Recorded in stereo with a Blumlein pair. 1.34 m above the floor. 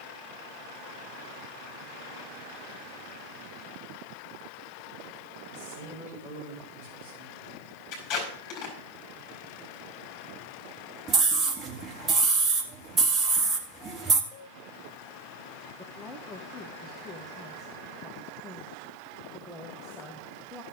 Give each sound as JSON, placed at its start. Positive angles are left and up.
{"t": 5.5, "sound": "a man speaking", "azimuth_deg": -30, "distance_m": 6.0}
{"t": 7.9, "sound": "tape being pulled", "azimuth_deg": 30, "distance_m": 4.5}
{"t": 11.1, "sound": "a scream", "azimuth_deg": -25, "distance_m": 2.0}
{"t": 14.3, "sound": "a cowbell", "azimuth_deg": 0, "distance_m": 7.5}
{"t": 15.8, "sound": "a woman speaking", "azimuth_deg": 5, "distance_m": 1.4}